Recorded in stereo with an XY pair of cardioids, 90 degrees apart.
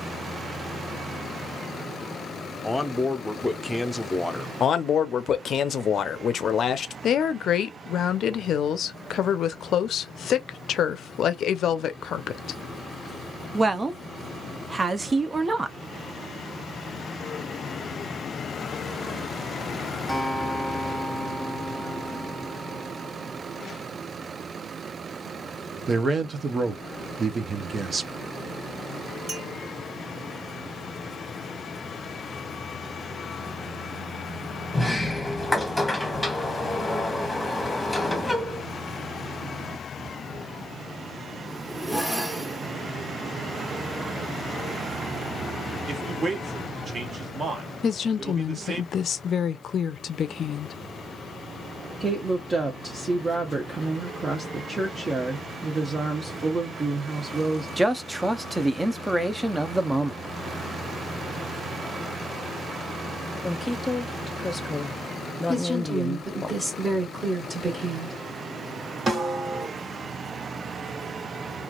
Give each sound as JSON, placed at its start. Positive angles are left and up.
{"t": 2.6, "sound": "a man speaking", "azimuth_deg": 10, "distance_m": 0.7}
{"t": 4.6, "sound": "a man speaking", "azimuth_deg": 55, "distance_m": 0.6}
{"t": 7.0, "sound": "a woman speaking", "azimuth_deg": 70, "distance_m": 0.6}
{"t": 13.5, "sound": "a woman speaking", "azimuth_deg": -35, "distance_m": 0.6}
{"t": 20.1, "sound": "a guitar", "azimuth_deg": -10, "distance_m": 1.4}
{"t": 25.9, "sound": "a man speaking", "azimuth_deg": -50, "distance_m": 0.7}
{"t": 29.3, "sound": "a clink", "azimuth_deg": -65, "distance_m": 2.0}
{"t": 34.7, "sound": "a sliding door", "azimuth_deg": 5, "distance_m": 1.2}
{"t": 41.5, "sound": "a zipper", "azimuth_deg": -15, "distance_m": 1.1}
{"t": 45.9, "sound": "a man speaking", "azimuth_deg": -45, "distance_m": 1.3}
{"t": 47.8, "sound": "a woman speaking", "azimuth_deg": 55, "distance_m": 0.6}
{"t": 52.0, "sound": "a woman speaking", "azimuth_deg": -35, "distance_m": 0.8}
{"t": 57.8, "sound": "a man speaking", "azimuth_deg": -20, "distance_m": 0.6}
{"t": 63.4, "sound": "a woman speaking", "azimuth_deg": 20, "distance_m": 0.7}
{"t": 65.5, "sound": "a woman speaking", "azimuth_deg": -30, "distance_m": 1.4}
{"t": 69.1, "sound": "a snare drum", "azimuth_deg": -55, "distance_m": 1.8}